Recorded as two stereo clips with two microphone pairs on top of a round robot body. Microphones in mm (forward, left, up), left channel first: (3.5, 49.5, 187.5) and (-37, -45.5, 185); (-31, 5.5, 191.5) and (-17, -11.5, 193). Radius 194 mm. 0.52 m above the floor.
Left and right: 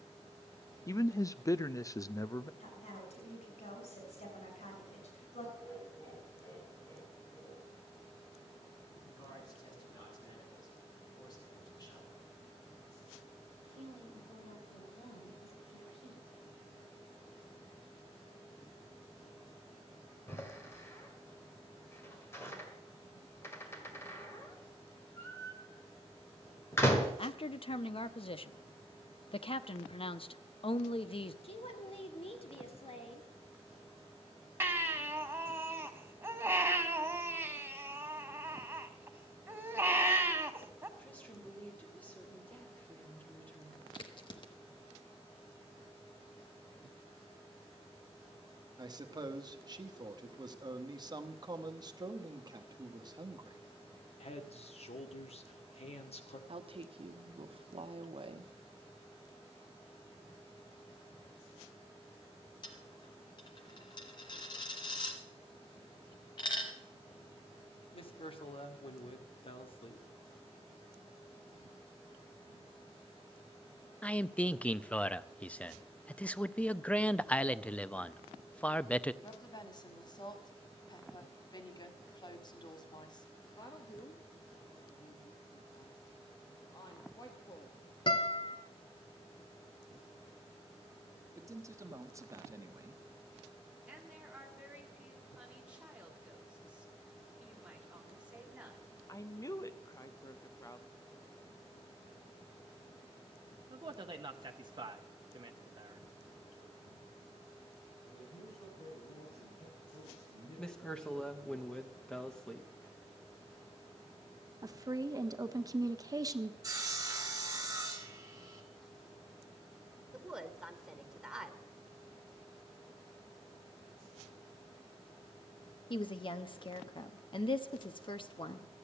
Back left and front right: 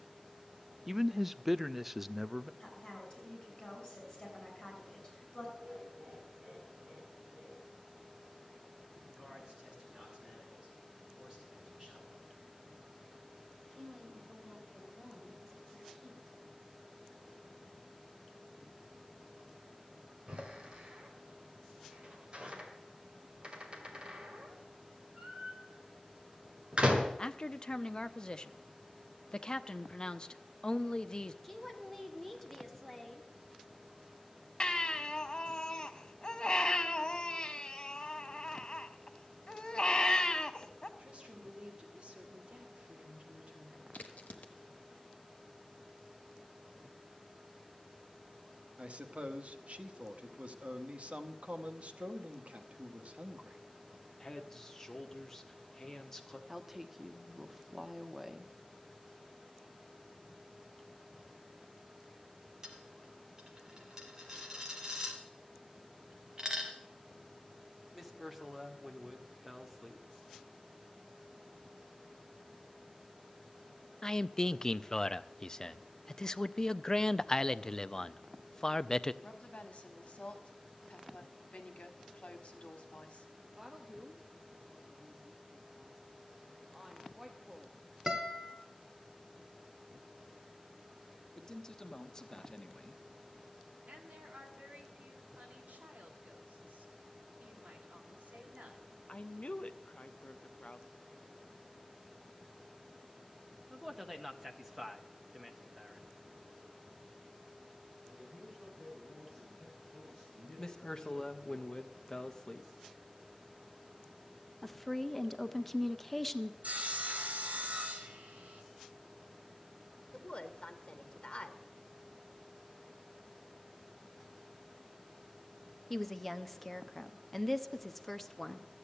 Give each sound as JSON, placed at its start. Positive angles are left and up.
{"t": 0.9, "sound": "a man speaking", "azimuth_deg": 30, "distance_m": 0.7}
{"t": 2.6, "sound": "a woman speaking", "azimuth_deg": 70, "distance_m": 6.5}
{"t": 5.6, "sound": "laughter", "azimuth_deg": 10, "distance_m": 6.0}
{"t": 9.1, "sound": "a man speaking", "azimuth_deg": 15, "distance_m": 8.0}
{"t": 13.6, "sound": "a woman speaking", "azimuth_deg": 40, "distance_m": 4.5}
{"t": 20.3, "sound": "a door slam", "azimuth_deg": 0, "distance_m": 2.0}
{"t": 27.2, "sound": "a man speaking", "azimuth_deg": 85, "distance_m": 0.9}
{"t": 31.4, "sound": "a woman speaking", "azimuth_deg": 50, "distance_m": 2.0}
{"t": 34.6, "sound": "a baby crying", "azimuth_deg": 180, "distance_m": 1.6}
{"t": 41.0, "sound": "a woman speaking", "azimuth_deg": -10, "distance_m": 3.0}
{"t": 43.9, "sound": "a crack", "azimuth_deg": 115, "distance_m": 1.0}
{"t": 48.8, "sound": "a man speaking", "azimuth_deg": -70, "distance_m": 1.4}
{"t": 54.2, "sound": "a man speaking", "azimuth_deg": 60, "distance_m": 1.7}
{"t": 56.5, "sound": "a woman speaking", "azimuth_deg": -135, "distance_m": 1.3}
{"t": 62.6, "sound": "a dropped coin", "azimuth_deg": 20, "distance_m": 1.0}
{"t": 67.9, "sound": "a man speaking", "azimuth_deg": 35, "distance_m": 1.8}
{"t": 74.0, "sound": "a man speaking", "azimuth_deg": 135, "distance_m": 0.7}
{"t": 79.2, "sound": "a woman speaking", "azimuth_deg": 110, "distance_m": 2.0}
{"t": 83.5, "sound": "a woman speaking", "azimuth_deg": 30, "distance_m": 1.7}
{"t": 88.1, "sound": "a guitar", "azimuth_deg": 20, "distance_m": 1.2}
{"t": 91.3, "sound": "a man speaking", "azimuth_deg": -170, "distance_m": 1.3}
{"t": 93.9, "sound": "a woman speaking", "azimuth_deg": -35, "distance_m": 3.0}
{"t": 99.1, "sound": "a woman speaking", "azimuth_deg": 120, "distance_m": 1.0}
{"t": 103.7, "sound": "a man speaking", "azimuth_deg": -130, "distance_m": 1.2}
{"t": 108.0, "sound": "a man speaking", "azimuth_deg": 30, "distance_m": 7.0}
{"t": 110.6, "sound": "a man speaking", "azimuth_deg": 140, "distance_m": 1.3}
{"t": 114.6, "sound": "a woman speaking", "azimuth_deg": -155, "distance_m": 1.2}
{"t": 116.6, "sound": "sawing", "azimuth_deg": -55, "distance_m": 2.5}
{"t": 120.1, "sound": "a woman speaking", "azimuth_deg": 165, "distance_m": 1.5}
{"t": 125.9, "sound": "a woman speaking", "azimuth_deg": 55, "distance_m": 1.0}